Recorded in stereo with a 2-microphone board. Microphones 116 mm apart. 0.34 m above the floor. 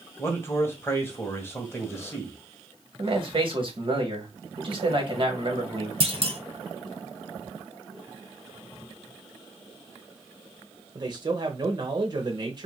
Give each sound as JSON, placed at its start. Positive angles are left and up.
{"t": 0.2, "sound": "a man speaking", "side_deg": 20, "distance_m": 1.5}
{"t": 3.0, "sound": "a man speaking", "side_deg": -45, "distance_m": 1.6}
{"t": 6.0, "sound": "a clunk", "side_deg": -50, "distance_m": 0.8}
{"t": 10.9, "sound": "a man speaking", "side_deg": -40, "distance_m": 1.0}